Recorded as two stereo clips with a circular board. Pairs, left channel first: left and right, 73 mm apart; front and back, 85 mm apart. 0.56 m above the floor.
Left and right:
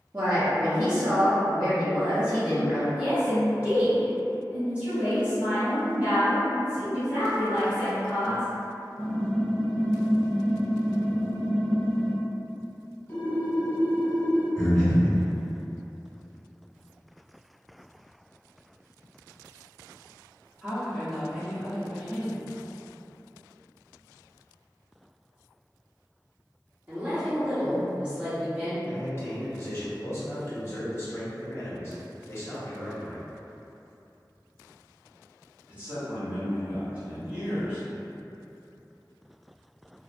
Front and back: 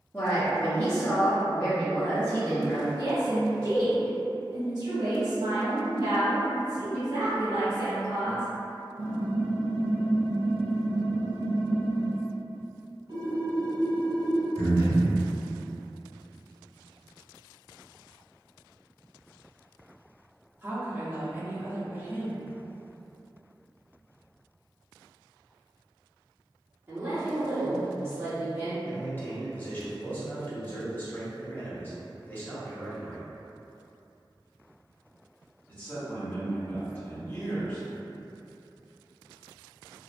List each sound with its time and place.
0.1 s a woman speaking: 50° right, 0.8 m
3.0 s a woman speaking: 160° right, 1.4 m
9.0 s typing on a keyboard: 160° left, 1.4 m
14.6 s breathing: 20° left, 1.7 m
20.6 s a woman speaking: 170° right, 0.7 m
26.9 s a woman speaking: 145° right, 1.3 m
28.9 s a man speaking: 55° left, 0.9 m
35.7 s a man speaking: 40° right, 1.3 m